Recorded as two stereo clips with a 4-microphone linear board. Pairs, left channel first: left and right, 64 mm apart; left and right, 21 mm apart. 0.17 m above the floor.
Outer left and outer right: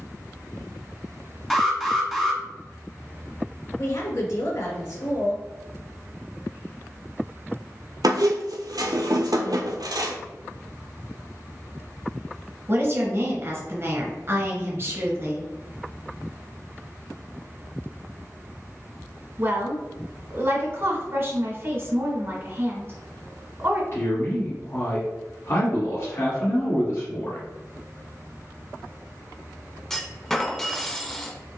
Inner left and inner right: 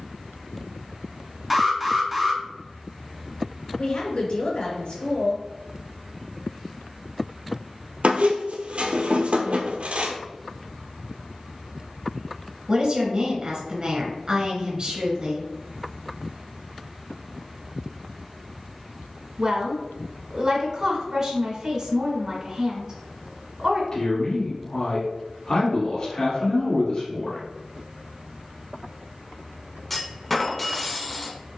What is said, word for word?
We had a good deal about it in school. What is your name? Asked the mayor, eyeing him shrewdly. Well, like a cloth brushing my face more than like a hand. Or... Dear me, why, I've lost half an hour this morning.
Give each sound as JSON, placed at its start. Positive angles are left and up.
{"t": 1.5, "sound": "an alarm", "side_deg": 5, "distance_m": 0.9}
{"t": 3.8, "sound": "a woman speaking", "side_deg": 55, "distance_m": 2.5}
{"t": 8.0, "sound": "a squeak", "side_deg": -85, "distance_m": 0.7}
{"t": 12.7, "sound": "a woman speaking", "side_deg": -40, "distance_m": 1.4}
{"t": 19.4, "sound": "a woman speaking", "side_deg": -35, "distance_m": 1.5}
{"t": 23.9, "sound": "a man speaking", "side_deg": 45, "distance_m": 1.4}
{"t": 29.9, "sound": "a clunk", "side_deg": 5, "distance_m": 0.7}